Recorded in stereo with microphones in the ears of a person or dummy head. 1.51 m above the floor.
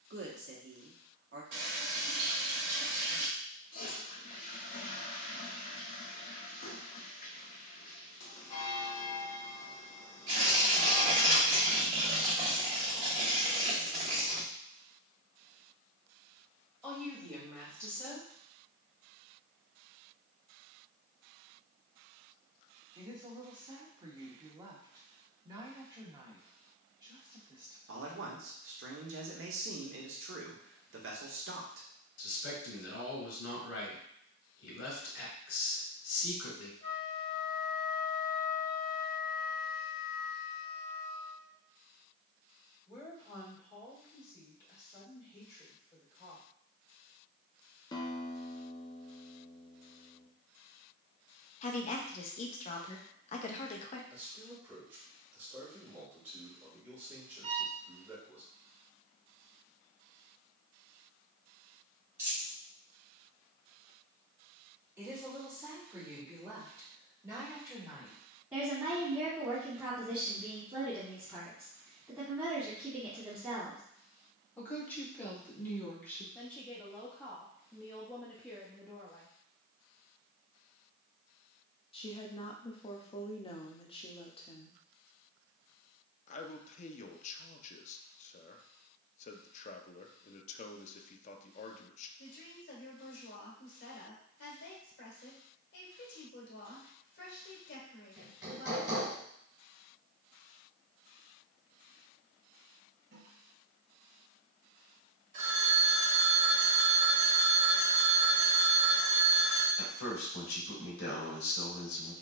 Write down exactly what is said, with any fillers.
Good, said he, or Are you the young master, sir? It is a little sad for you to be left, night after night, just at this time. All at once, strange as it may seem, it is true, the vessel stopped. Suspecting that all was not right, he left X secretly. Whereupon Paul conceived a sudden hatred for the cock. Having acted as eavesdropper, I could hardly quite... As spring approached, the starving multitude of the Ile Saint Joseph grew reckless. It is a little sad for you to be left, night after night. There's a mighty miracle-working proposition being floated in these parts, but the promoters are keeping it to themselves. A good chief felt that New York should... Then she gave a low call, and the old woman appeared in the doorway. She had not before fully known that she loved him. I will pay your charges, sir, said the traveller, in a tone as if he thought the argument should... The dreams of your bourgeois who set up, as they express it, a pretty boudoir, freshly decorated. But... At first, when she put me down, I was so insolent.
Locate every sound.
0.1 s a woman speaking: 70° right (ahead or behind), 1.3 m
1.5 s a running tap: 65° right (ahead or behind), 1.9 m
3.7 s a toilet flushing: 40° left (ahead or behind), 0.5 m
8.2 s a bell: 20° left (ahead or behind), 1.3 m
10.3 s tearing paper: 40° right (ahead or behind), 1.3 m
16.8 s a woman speaking: 10° left (ahead or behind), 2 m
22.9 s a woman speaking: 30° right (ahead or behind), 0.9 m
27.9 s a man speaking: 75° right (ahead or behind), 1.0 m
32.2 s a man speaking: 80° left, 2 m
36.8 s a flute: 25° left (ahead or behind), 2 m
42.9 s a woman speaking: 25° left (ahead or behind), 2 m
47.9 s a guitar: 30° left (ahead or behind), 0.7 m
51.6 s a woman speaking: 40° left (ahead or behind), 0.7 m
54.1 s a man speaking: 5° right (ahead or behind), 1.8 m
57.4 s a violin: 35° right (ahead or behind), 0.8 m
62.2 s a dropped coin: 15° right (ahead or behind), 1.4 m
65.0 s a woman speaking: 5° right (ahead or behind), 1.9 m
68.5 s a woman speaking: 15° right (ahead or behind), 1.1 m
74.6 s a woman speaking: 15° left (ahead or behind), 1.6 m
76.3 s a woman speaking: 10° left (ahead or behind), 0.7 m
81.9 s a woman speaking: 20° left (ahead or behind), 0.5 m
86.3 s a man speaking: 45° left (ahead or behind), 0.6 m
92.2 s a woman speaking: 70° left (ahead or behind), 2.0 m
98.2 s hammering: 25° right (ahead or behind), 1.5 m
103.1 s a toilet flushing: 50° right (ahead or behind), 1.6 m
105.3 s a phone ringing: 55° right (ahead or behind), 1.3 m
109.8 s a man speaking: 70° left (ahead or behind), 2 m